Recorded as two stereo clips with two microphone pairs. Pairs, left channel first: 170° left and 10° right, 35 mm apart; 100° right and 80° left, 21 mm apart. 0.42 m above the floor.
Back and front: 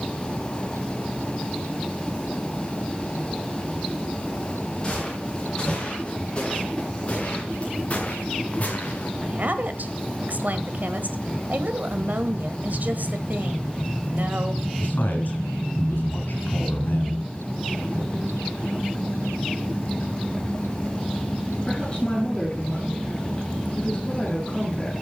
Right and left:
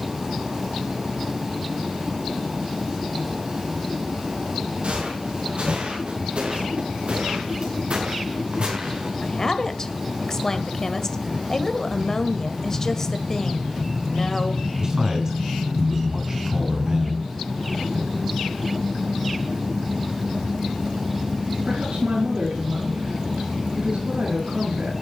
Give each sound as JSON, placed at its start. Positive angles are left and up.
{"t": 4.8, "sound": "footsteps", "azimuth_deg": 100, "distance_m": 6.0}
{"t": 9.2, "sound": "a woman speaking", "azimuth_deg": -30, "distance_m": 1.6}
{"t": 14.8, "sound": "a man speaking", "azimuth_deg": 145, "distance_m": 4.0}
{"t": 21.6, "sound": "a woman speaking", "azimuth_deg": 105, "distance_m": 7.5}